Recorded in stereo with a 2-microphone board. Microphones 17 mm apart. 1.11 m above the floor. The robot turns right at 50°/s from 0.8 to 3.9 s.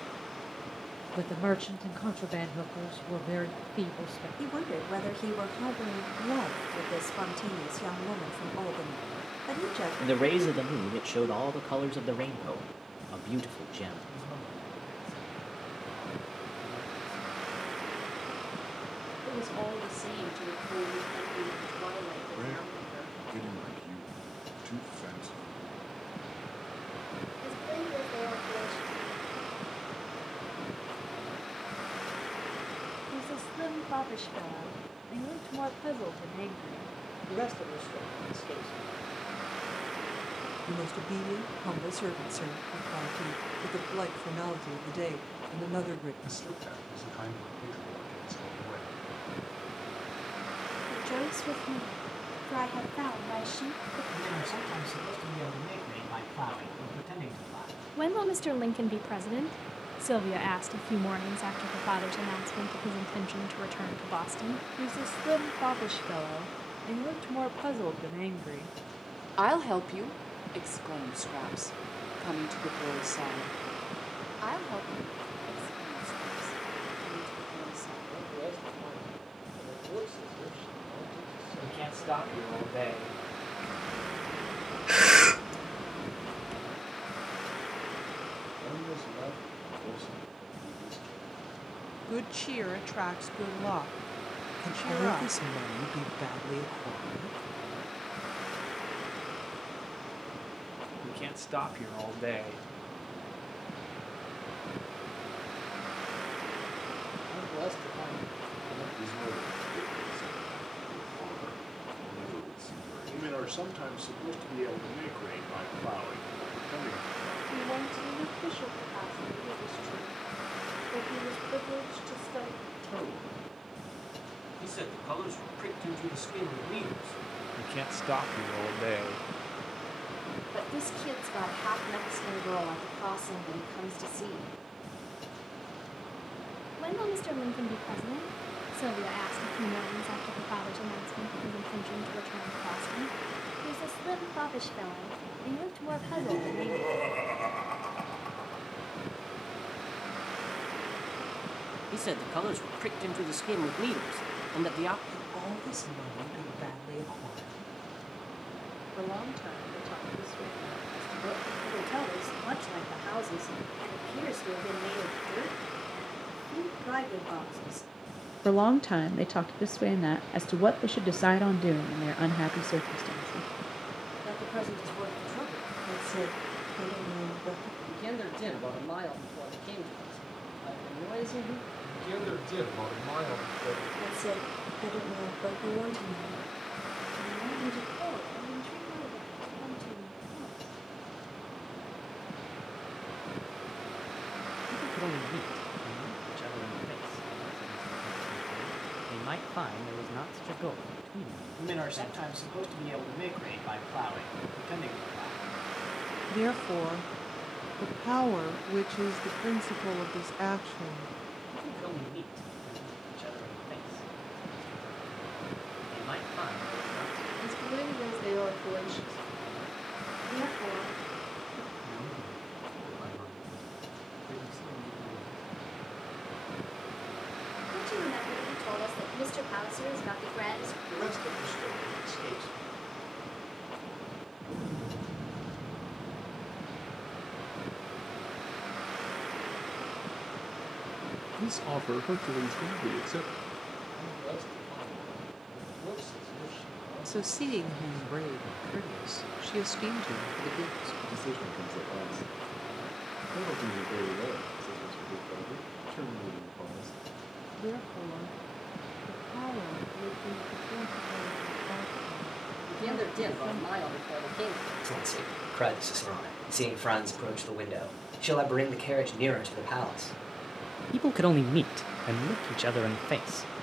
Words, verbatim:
But the merchant and contraband hookers were very feeble spectacles. He wondered whether he were harboring love with this spontaneous young woman from Albany. But he judged. In the rays of the moon, it showed all the colors of the rainbow, a beautiful gem. It was all the same to the cold country of the twilight around her. Getting like you, too fancy. As big as they are flesh. He was a slim, foppish fellow, and he looked more puzzled than angry. The rest of us were on station. The most obedient, humble servant, sir, replied he, with the polite formality of the day, and another grin. A slip-hat is a kind of patriarch in its own way. Rejoice with me, for I have found my sheep. Men are sometimes supposed to be able to make rain by plowing or pretending to plow. When will Mister Lincoln be president? Sylvia asked a few mornings after her father's announcement of his intention to return to Boston. He was a slim, foppish fellow, and he looked more puzzled than angry. I'll help you, exclaimed Scraps, coming to the boy's side. I'll help you, exclaimed Scraps, coming to the boy's side. We can't stop you all day. Good cheer attracts good luck. Can all of this money be badly acquired? We can't stop here all day. I'm blessed to find women are sometimes supposed to be able to make rain by plowing. He went to an official capacity, it was true, but he was privileged to study. Totally. He said the colors were pricked into the skin with needles. We can't stop you all day. But this kid's got a half-Mexican girl at the crossing that he comes to see. When will Mister Lincoln be president? Sylvia asked a few mornings after her father's announcement of his intention to return to Boston. He was a slim, foppish fellow, and he looked more puzzled than angry. He said the colors were pricked into the skin with needles, and that the op- all this money be badly acquired. For a long time, the talk was written as to what the hotel is much like the houses, and appears to have been made of dirt and driveway boxes. For a long time, they talked this way and that as to what they should decide on doing in their unhappy circumstances. That the present is worth the trouble. That's it. They don't know what to begin their din about a mile before they came to us. Like a noisy began their din about a mile before they That's it. I don't know, but I want to know. And I want you to go and entreat my wife to come to me at once. People could only meet each other in the face. They might find there was not such a gulf between them. Women are sometimes supposed to be able to make rain by plowing, pretending to plow. Therefore, the power which is the principle of this action. People could only meet each other in the face. They might find there was not such a gulf. As belated as they are fallacious. Therefore, don't you remember that you told us that Mister Palliser is about the grandest? The rest of the story escapes me. This offer Hercules gladly accepted. So seeing him brave and courteous, she esteemed him for the gifts. The decision comes at last. Penalties are very low, says Mister Hoopdriver, terminating the pause. Therefore, the power which is the principle of the action. Began their din about a mile before they came. Excellency, cried the Cicerone, seeing Franz approach the window. Shall I bring the carriage nearer to the palace? People could only meet and look each other in the face.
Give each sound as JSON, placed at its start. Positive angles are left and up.
{"t": 1.1, "sound": "a man speaking", "azimuth_deg": 25, "distance_m": 0.8}
{"t": 4.4, "sound": "a woman speaking", "side_deg": 45, "distance_m": 1.9}
{"t": 10.0, "sound": "a man speaking", "side_deg": -15, "distance_m": 0.9}
{"t": 14.1, "sound": "a man speaking", "side_deg": 30, "distance_m": 6.5}
{"t": 19.2, "sound": "a woman speaking", "side_deg": 5, "distance_m": 2.5}
{"t": 22.4, "sound": "a man speaking", "side_deg": -55, "distance_m": 1.8}
{"t": 27.4, "sound": "a woman speaking", "side_deg": 25, "distance_m": 4.5}
{"t": 33.1, "sound": "a woman speaking", "side_deg": 65, "distance_m": 1.7}
{"t": 37.3, "sound": "a man speaking", "side_deg": 65, "distance_m": 2.5}
{"t": 40.7, "sound": "a woman speaking", "side_deg": 0, "distance_m": 1.1}
{"t": 46.2, "sound": "a man speaking", "side_deg": 55, "distance_m": 5.5}
{"t": 50.9, "sound": "a woman speaking", "side_deg": 85, "distance_m": 2.5}
{"t": 54.1, "sound": "a man speaking", "side_deg": 50, "distance_m": 8.0}
{"t": 58.0, "sound": "a woman speaking", "side_deg": 0, "distance_m": 0.6}
{"t": 64.8, "sound": "a woman speaking", "side_deg": -50, "distance_m": 1.1}
{"t": 69.4, "sound": "a woman speaking", "side_deg": -30, "distance_m": 1.0}
{"t": 74.4, "sound": "a woman speaking", "side_deg": -40, "distance_m": 0.9}
{"t": 78.1, "sound": "a man speaking", "side_deg": -70, "distance_m": 3.0}
{"t": 81.6, "sound": "a man speaking", "side_deg": 50, "distance_m": 4.0}
{"t": 83.6, "sound": "breathing", "side_deg": -35, "distance_m": 0.8}
{"t": 88.6, "sound": "a man speaking", "side_deg": 30, "distance_m": 6.5}
{"t": 92.1, "sound": "a woman speaking", "side_deg": 30, "distance_m": 0.7}
{"t": 94.6, "sound": "a woman speaking", "side_deg": -15, "distance_m": 0.7}
{"t": 101.0, "sound": "a man speaking", "side_deg": 5, "distance_m": 1.6}
{"t": 107.3, "sound": "a man speaking", "side_deg": -50, "distance_m": 2.5}
{"t": 109.0, "sound": "a man speaking", "side_deg": 75, "distance_m": 3.5}
{"t": 113.1, "sound": "a man speaking", "side_deg": -70, "distance_m": 2.5}
{"t": 117.5, "sound": "a woman speaking", "side_deg": -35, "distance_m": 2.5}
{"t": 122.8, "sound": "a man speaking", "side_deg": 50, "distance_m": 3.0}
{"t": 124.6, "sound": "a man speaking", "side_deg": 50, "distance_m": 7.0}
{"t": 127.6, "sound": "a man speaking", "side_deg": -15, "distance_m": 0.7}
{"t": 130.5, "sound": "a woman speaking", "side_deg": 80, "distance_m": 2.5}
{"t": 136.8, "sound": "a woman speaking", "side_deg": 30, "distance_m": 1.0}
{"t": 143.6, "sound": "a woman speaking", "side_deg": 35, "distance_m": 1.2}
{"t": 145.9, "sound": "laughter", "side_deg": 35, "distance_m": 2.0}
{"t": 151.9, "sound": "a man speaking", "side_deg": -30, "distance_m": 0.9}
{"t": 155.1, "sound": "a woman speaking", "side_deg": 30, "distance_m": 5.5}
{"t": 159.0, "sound": "a woman speaking", "side_deg": -80, "distance_m": 1.5}
{"t": 161.6, "sound": "a woman speaking", "side_deg": -15, "distance_m": 2.5}
{"t": 168.4, "sound": "a woman speaking", "side_deg": 55, "distance_m": 0.5}
{"t": 174.2, "sound": "a woman speaking", "side_deg": 35, "distance_m": 6.5}
{"t": 175.9, "sound": "a woman speaking", "side_deg": 45, "distance_m": 3.5}
{"t": 177.8, "sound": "a man speaking", "side_deg": 65, "distance_m": 2.5}
{"t": 181.8, "sound": "a man speaking", "side_deg": 25, "distance_m": 7.0}
{"t": 184.0, "sound": "a woman speaking", "side_deg": -15, "distance_m": 4.0}
{"t": 187.9, "sound": "a woman speaking", "side_deg": 65, "distance_m": 3.5}
{"t": 194.7, "sound": "a man speaking", "side_deg": 15, "distance_m": 0.6}
{"t": 201.6, "sound": "a man speaking", "side_deg": -85, "distance_m": 3.0}
{"t": 206.3, "sound": "a woman speaking", "side_deg": 10, "distance_m": 0.8}
{"t": 211.5, "sound": "a man speaking", "side_deg": 45, "distance_m": 4.0}
{"t": 217.4, "sound": "a woman speaking", "side_deg": 10, "distance_m": 2.5}
{"t": 220.3, "sound": "a woman speaking", "side_deg": -60, "distance_m": 3.5}
{"t": 221.8, "sound": "a man speaking", "side_deg": -10, "distance_m": 6.5}
{"t": 227.7, "sound": "a woman speaking", "side_deg": 60, "distance_m": 4.0}
{"t": 230.9, "sound": "a man speaking", "side_deg": 15, "distance_m": 4.0}
{"t": 234.4, "sound": "an explosion", "side_deg": -55, "distance_m": 0.9}
{"t": 241.4, "sound": "a man speaking", "side_deg": -40, "distance_m": 0.7}
{"t": 243.9, "sound": "a man speaking", "side_deg": 40, "distance_m": 6.5}
{"t": 247.1, "sound": "a woman speaking", "side_deg": -30, "distance_m": 1.0}
{"t": 251.0, "sound": "a man speaking", "side_deg": 40, "distance_m": 3.0}
{"t": 257.6, "sound": "a woman speaking", "side_deg": 65, "distance_m": 0.8}
{"t": 262.6, "sound": "a man speaking", "side_deg": -50, "distance_m": 2.5}
{"t": 264.8, "sound": "a man speaking", "side_deg": 55, "distance_m": 4.0}
{"t": 270.9, "sound": "a man speaking", "side_deg": 15, "distance_m": 0.6}